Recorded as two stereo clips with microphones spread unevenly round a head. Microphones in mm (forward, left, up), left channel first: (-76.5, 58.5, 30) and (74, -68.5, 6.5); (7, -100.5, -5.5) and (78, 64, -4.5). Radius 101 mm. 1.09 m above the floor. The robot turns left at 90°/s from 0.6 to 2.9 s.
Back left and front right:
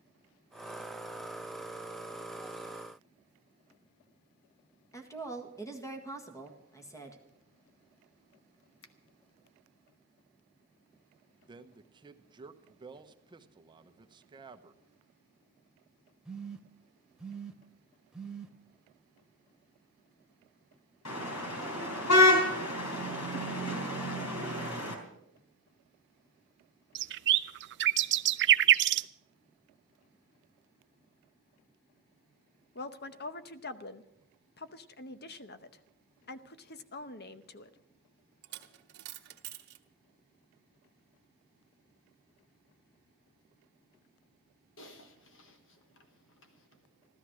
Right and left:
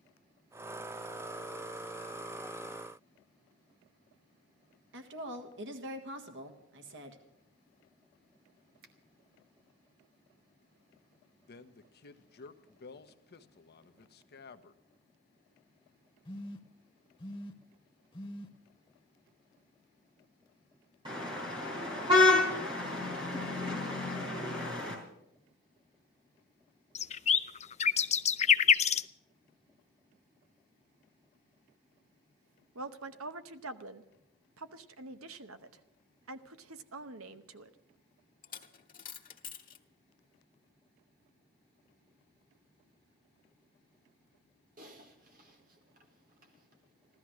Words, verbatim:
After all, it is very possible, I said. Then the kid jerked Belle's pistol out of its scabbard. Walt went over to Dublin, published an edition of it, and put his own name to it.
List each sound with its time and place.
4.9 s a woman speaking: 65° left, 1.6 m
8.8 s a finger snap: 115° left, 1.2 m
11.5 s a man speaking: 100° right, 1.0 m
16.2 s a phone buzzing: 140° right, 0.9 m
21.1 s a car horn: 135° left, 3.5 m
26.9 s a bird: 60° right, 0.5 m
32.8 s a woman speaking: 95° left, 0.8 m
38.4 s a dropped coin: 75° right, 1.3 m
44.8 s typing on a keyboard: 115° left, 1.5 m